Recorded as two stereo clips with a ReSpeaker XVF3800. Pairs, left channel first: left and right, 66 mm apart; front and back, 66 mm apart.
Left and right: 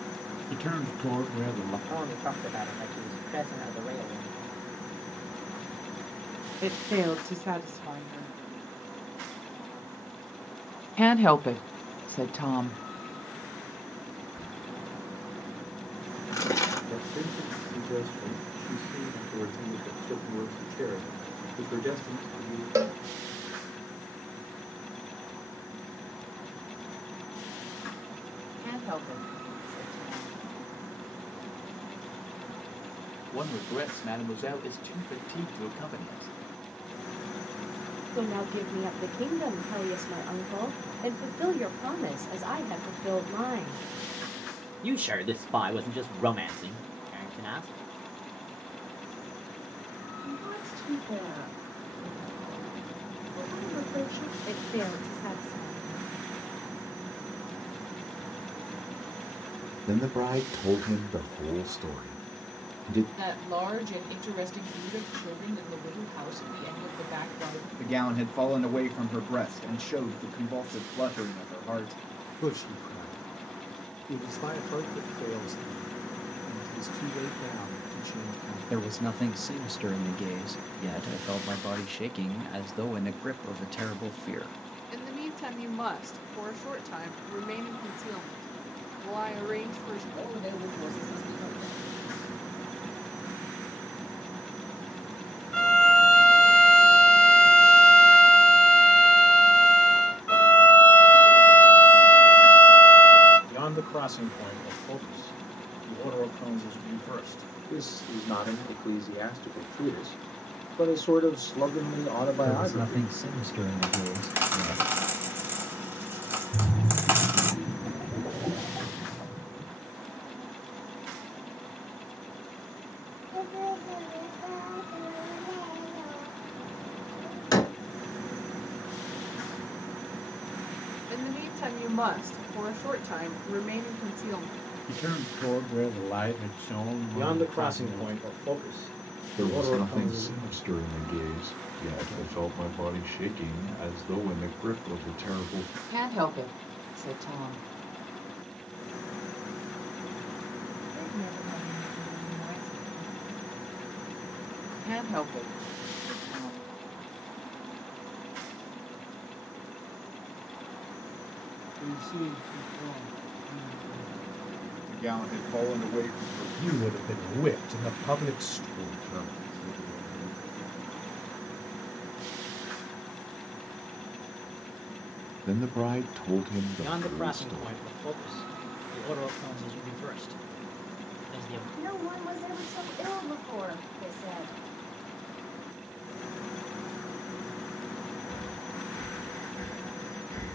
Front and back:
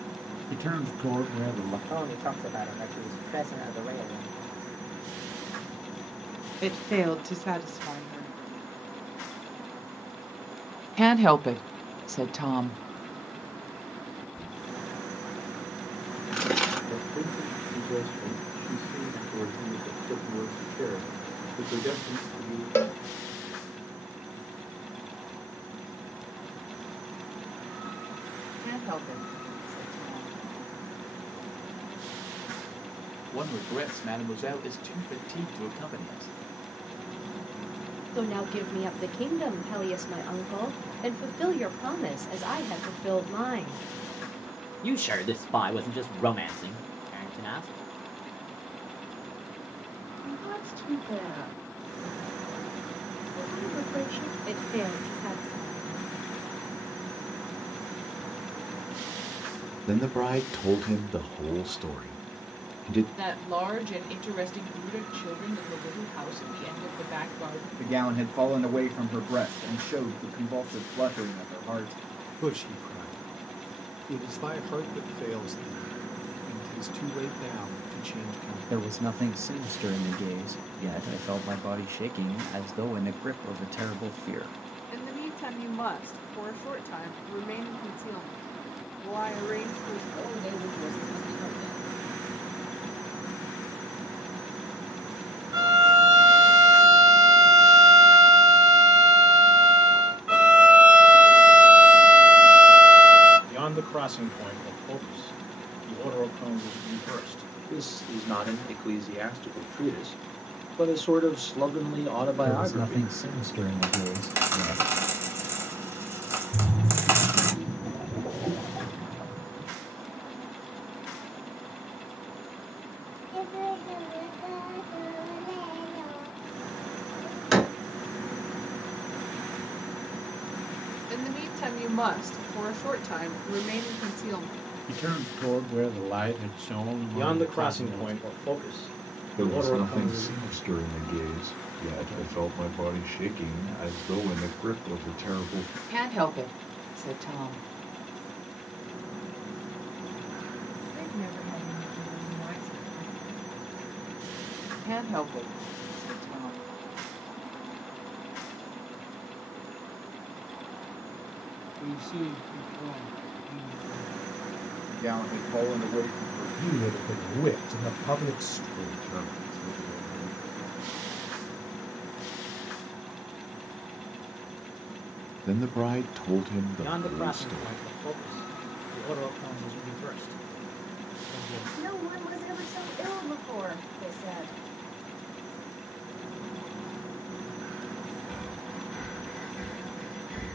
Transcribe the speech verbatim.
He turns toward where the... Oh, we talked about it, like he was present of the railing. It failed to satisfy her. Can't help it, said Tom. But since it's suggestion, she seemed to refuse a certain words of charity, which are destined to be... Can't help it, said Tom. One regrets Mademoiselle is too fatigued to accompany us. So now give me up the kingdom, Peleus my uncle, and fulfill your promise as I have fulfilled mine. You sure this spy wasn't just romancing? Harrington asked. That's too bad. It failed to satisfy him. Then the bride told him the whole story. Did that large and interesting brood of children in the little house at the end of the back garden? The gown had fallen away from her breast and showed the convulsive fluttering of her heart. Push, he cried. It is thy heart that fails thee, and it is too late now to change count. There was nothing sinister in the gaze, yet I felt my body shaking as though in the grip of a terrible fear. In the meantime you must, for a short time, remain in concealment, while I arrange for all available forces to speak up then. The crossing point of Phocus, the order of tones is reversed. This is not an ecclesiastical treatise, but a sort of sloganly autobiography. There was nothing sinister in the gaze. In the meantime, you must, for a short time, remain in concealment. He turned toward where the light had shone beyond the crossing point of Phocus. There was nothing sinister in the gaze, yet I felt my body shaking as though in the grip of a terrible... Can't help it, said Tom. They've never had anything more significant. Can't help it, said Tom. You see, before the gown had fallen away from her. You would have been whipped in the public street. Tom, then the bride told him the Beyond the crossing story. Point of Phocus, the order of tones is reversed. No one was ever so ill before, they said.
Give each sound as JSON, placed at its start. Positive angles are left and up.
{"t": 0.5, "sound": "a man speaking", "azimuth_deg": 170, "distance_m": 1.3}
{"t": 1.9, "sound": "a man speaking", "azimuth_deg": -155, "distance_m": 1.1}
{"t": 6.6, "sound": "a woman speaking", "azimuth_deg": -90, "distance_m": 0.8}
{"t": 11.0, "sound": "a woman speaking", "azimuth_deg": 75, "distance_m": 0.5}
{"t": 14.4, "sound": "crumpling", "azimuth_deg": 80, "distance_m": 1.2}
{"t": 16.9, "sound": "a man speaking", "azimuth_deg": -125, "distance_m": 2.5}
{"t": 22.8, "sound": "a cowbell", "azimuth_deg": -55, "distance_m": 0.8}
{"t": 28.6, "sound": "a woman speaking", "azimuth_deg": -140, "distance_m": 1.6}
{"t": 33.3, "sound": "a man speaking", "azimuth_deg": 50, "distance_m": 1.1}
{"t": 38.1, "sound": "a woman speaking", "azimuth_deg": -80, "distance_m": 1.2}
{"t": 44.8, "sound": "a man speaking", "azimuth_deg": -40, "distance_m": 0.6}
{"t": 50.2, "sound": "a woman speaking", "azimuth_deg": -120, "distance_m": 2.5}
{"t": 54.5, "sound": "a woman speaking", "azimuth_deg": 110, "distance_m": 1.3}
{"t": 59.9, "sound": "a man speaking", "azimuth_deg": -90, "distance_m": 1.0}
{"t": 63.2, "sound": "a woman speaking", "azimuth_deg": -110, "distance_m": 1.7}
{"t": 67.8, "sound": "a man speaking", "azimuth_deg": 170, "distance_m": 0.9}
{"t": 72.4, "sound": "a man speaking", "azimuth_deg": 105, "distance_m": 1.1}
{"t": 78.7, "sound": "a man speaking", "azimuth_deg": 180, "distance_m": 0.7}
{"t": 84.9, "sound": "a woman speaking", "azimuth_deg": 0, "distance_m": 0.8}
{"t": 90.2, "sound": "a man speaking", "azimuth_deg": -105, "distance_m": 2.5}
{"t": 95.5, "sound": "a violin", "azimuth_deg": 165, "distance_m": 0.8}
{"t": 100.3, "sound": "a violin", "azimuth_deg": 120, "distance_m": 0.6}
{"t": 103.5, "sound": "a man speaking", "azimuth_deg": 105, "distance_m": 1.3}
{"t": 107.7, "sound": "a man speaking", "azimuth_deg": 90, "distance_m": 1.1}
{"t": 112.4, "sound": "a man speaking", "azimuth_deg": -145, "distance_m": 1.7}
{"t": 113.8, "sound": "a dropped coin", "azimuth_deg": -135, "distance_m": 0.9}
{"t": 116.5, "sound": "a splash", "azimuth_deg": -135, "distance_m": 3.0}
{"t": 123.3, "sound": "singing", "azimuth_deg": -85, "distance_m": 1.2}
{"t": 127.5, "sound": "a door slam", "azimuth_deg": 90, "distance_m": 1.5}
{"t": 131.1, "sound": "a woman speaking", "azimuth_deg": -75, "distance_m": 1.0}
{"t": 134.9, "sound": "a man speaking", "azimuth_deg": 110, "distance_m": 1.0}
{"t": 137.1, "sound": "a man speaking", "azimuth_deg": -80, "distance_m": 0.8}
{"t": 139.4, "sound": "a man speaking", "azimuth_deg": -140, "distance_m": 2.5}
{"t": 145.9, "sound": "a woman speaking", "azimuth_deg": -100, "distance_m": 2.5}
{"t": 150.9, "sound": "a woman speaking", "azimuth_deg": -105, "distance_m": 3.0}
{"t": 154.8, "sound": "a woman speaking", "azimuth_deg": -150, "distance_m": 1.0}
{"t": 161.8, "sound": "a man speaking", "azimuth_deg": 100, "distance_m": 1.8}
{"t": 164.9, "sound": "a man speaking", "azimuth_deg": -170, "distance_m": 1.3}
{"t": 166.6, "sound": "a man speaking", "azimuth_deg": -5, "distance_m": 0.7}
{"t": 168.8, "sound": "a man speaking", "azimuth_deg": -80, "distance_m": 1.5}
{"t": 175.5, "sound": "a man speaking", "azimuth_deg": -95, "distance_m": 0.6}
{"t": 176.8, "sound": "a man speaking", "azimuth_deg": 15, "distance_m": 0.8}
{"t": 181.8, "sound": "a woman speaking", "azimuth_deg": -135, "distance_m": 2.0}
{"t": 188.3, "sound": "breathing", "azimuth_deg": 80, "distance_m": 1.6}